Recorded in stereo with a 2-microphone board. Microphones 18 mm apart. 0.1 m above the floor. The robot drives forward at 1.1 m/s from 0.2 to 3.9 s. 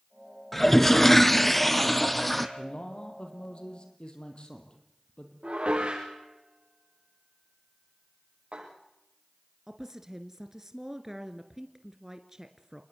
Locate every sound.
0.5 s a toilet flushing: 10° left (ahead or behind), 0.6 m; by 2.5 s 5° left (ahead or behind), 1.8 m
2.6 s a man speaking: 60° left (ahead or behind), 3.5 m; by 5.3 s 50° left (ahead or behind), 4 m
5.4 s dishes clattering: 65° right (ahead or behind), 7.5 m
9.7 s a woman speaking: 20° right (ahead or behind), 1.5 m